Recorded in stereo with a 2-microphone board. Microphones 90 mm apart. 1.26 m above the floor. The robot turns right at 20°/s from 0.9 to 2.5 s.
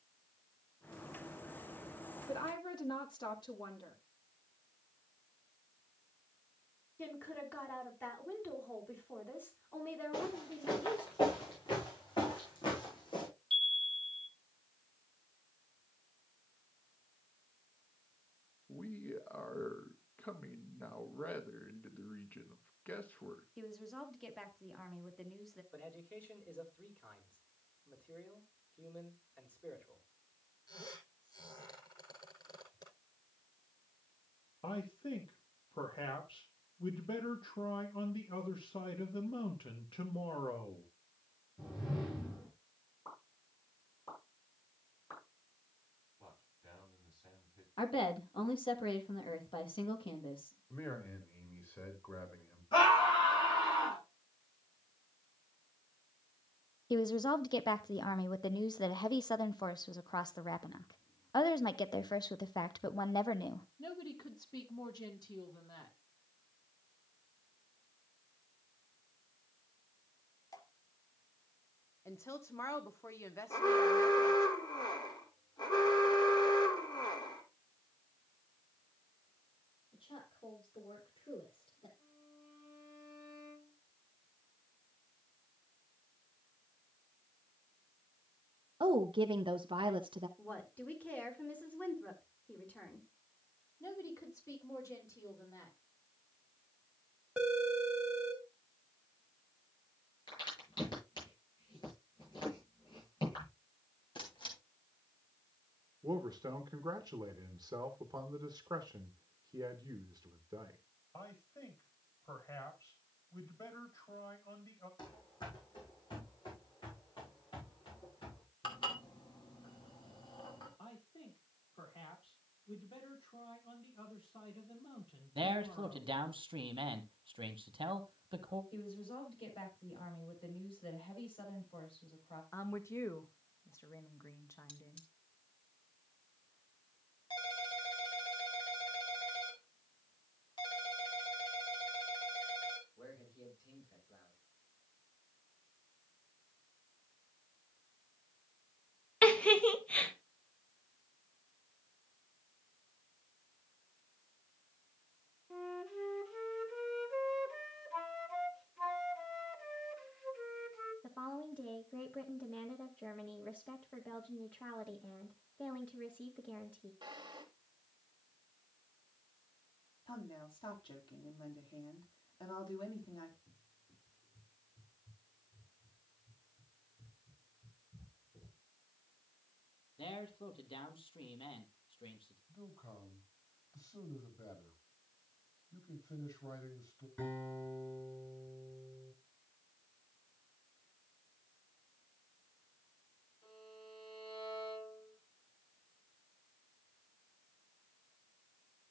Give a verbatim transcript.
But Ivra did not stop to wonder. Jim could have got out of that window hole before this, only there wouldn't be no use. We are coming now rather into the region of guesswork. He was resolved to get back to the army with the news that... But education is of three kinds: material, human, and spiritual. I think, perhaps, we'd better try on the other side of the mountain tomorrow. What, down in the sand pit? Our bed, only separated from the earth by a single canvas. Come here, Aunt Amy said, grabbing him. Ah! He was resolved to get back to the army with the news that a heavy southern force was across the Rappahannock. Others might get there first with the fact, but one never knew. Nobody could speak more genteel than that. Until tomorrow, before you investigate our Chuck holds the work truest. Oh, giving those violets to that. What do we care for Missus Winthrop? He returned. Nobody could speak more genteel than that. Wolverstone congratulated himself upon the discretion he had used with Dyke. I think, perhaps, we'd better try on the other... I think, perhaps, we'd better try on the other side of the mountain. There it floated downstream and, strange to tell, the co- He was resolved to get back to the army with the news that a heavy southern force was across... I'm with you, Mister Raymond Green chimed in. Where had he obtained that loud? The following day, Great Britain demanded of Germany respect for Belgian neutrality and, failing to receive the guarantee. Come now, stop joking and lend a hand, and I'll do anything I... There it floated downstream and, strange to... Do come. The sooner the better. You can finish writing the story.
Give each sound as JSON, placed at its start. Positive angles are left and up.
{"t": 2.3, "sound": "a woman speaking", "side_deg": 60, "distance_m": 2.0}
{"t": 7.0, "sound": "a woman speaking", "side_deg": 25, "distance_m": 3.5}
{"t": 10.1, "sound": "footsteps", "side_deg": 60, "distance_m": 8.5}
{"t": 13.5, "sound": "a chime", "side_deg": -80, "distance_m": 0.9}
{"t": 18.7, "sound": "a man speaking", "side_deg": 20, "distance_m": 1.2}
{"t": 23.6, "sound": "a woman speaking", "side_deg": 5, "distance_m": 1.5}
{"t": 25.7, "sound": "a man speaking", "side_deg": 15, "distance_m": 2.5}
{"t": 30.7, "sound": "a squeak", "side_deg": 50, "distance_m": 6.0}
{"t": 34.6, "sound": "a man speaking", "side_deg": 70, "distance_m": 1.2}
{"t": 41.6, "sound": "a whoosh", "side_deg": 45, "distance_m": 8.0}
{"t": 43.0, "sound": "a pop", "side_deg": 30, "distance_m": 6.5}
{"t": 46.2, "sound": "a man speaking", "side_deg": 50, "distance_m": 9.5}
{"t": 47.8, "sound": "a woman speaking", "side_deg": 70, "distance_m": 1.4}
{"t": 50.7, "sound": "a man speaking", "side_deg": 25, "distance_m": 2.5}
{"t": 52.7, "sound": "a scream", "side_deg": 60, "distance_m": 9.0}
{"t": 56.9, "sound": "a woman speaking", "side_deg": 50, "distance_m": 0.7}
{"t": 63.8, "sound": "a woman speaking", "side_deg": 50, "distance_m": 1.9}
{"t": 70.5, "sound": "dripping", "side_deg": 45, "distance_m": 1.2}
{"t": 72.0, "sound": "a woman speaking", "side_deg": 30, "distance_m": 1.1}
{"t": 73.5, "sound": "an alarm", "side_deg": 50, "distance_m": 2.5}
{"t": 79.9, "sound": "a woman speaking", "side_deg": 80, "distance_m": 3.5}
{"t": 82.0, "sound": "a violin", "side_deg": 50, "distance_m": 6.5}
{"t": 88.8, "sound": "a woman speaking", "side_deg": -70, "distance_m": 0.5}
{"t": 90.4, "sound": "a woman speaking", "side_deg": 15, "distance_m": 2.5}
{"t": 93.8, "sound": "a woman speaking", "side_deg": 35, "distance_m": 3.0}
{"t": 97.4, "sound": "a phone ringing", "side_deg": -10, "distance_m": 1.8}
{"t": 100.3, "sound": "a crack", "side_deg": 60, "distance_m": 8.0}
{"t": 104.2, "sound": "a camera shutter", "side_deg": 65, "distance_m": 3.5}
{"t": 106.0, "sound": "a man speaking", "side_deg": -40, "distance_m": 1.0}
{"t": 111.1, "sound": "a man speaking", "side_deg": 40, "distance_m": 3.5}
{"t": 115.0, "sound": "running footsteps", "side_deg": 55, "distance_m": 4.5}
{"t": 118.6, "sound": "dishes clattering", "side_deg": 65, "distance_m": 2.0}
{"t": 120.8, "sound": "a man speaking", "side_deg": 85, "distance_m": 3.0}
{"t": 125.3, "sound": "a man speaking", "side_deg": -70, "distance_m": 1.2}
{"t": 128.7, "sound": "a woman speaking", "side_deg": 85, "distance_m": 4.5}
{"t": 132.5, "sound": "a woman speaking", "side_deg": 30, "distance_m": 1.1}
{"t": 134.7, "sound": "cutlery clinking", "side_deg": 15, "distance_m": 1.6}
{"t": 137.3, "sound": "a ringtone", "side_deg": 60, "distance_m": 3.5}
{"t": 143.0, "sound": "a man speaking", "side_deg": 50, "distance_m": 4.5}
{"t": 149.2, "sound": "a giggle", "side_deg": 15, "distance_m": 0.9}
{"t": 155.5, "sound": "a flute", "side_deg": 0, "distance_m": 1.2}
{"t": 161.0, "sound": "a woman speaking", "side_deg": 20, "distance_m": 1.3}
{"t": 167.0, "sound": "a drawer", "side_deg": -60, "distance_m": 1.6}
{"t": 170.1, "sound": "a woman speaking", "side_deg": 65, "distance_m": 2.5}
{"t": 173.5, "sound": "a cupboard door", "side_deg": 30, "distance_m": 6.5}
{"t": 180.0, "sound": "a man speaking", "side_deg": 75, "distance_m": 1.4}
{"t": 182.5, "sound": "a man speaking", "side_deg": 45, "distance_m": 3.5}
{"t": 187.2, "sound": "a guitar", "side_deg": 20, "distance_m": 9.0}
{"t": 193.4, "sound": "a violin", "side_deg": 75, "distance_m": 5.5}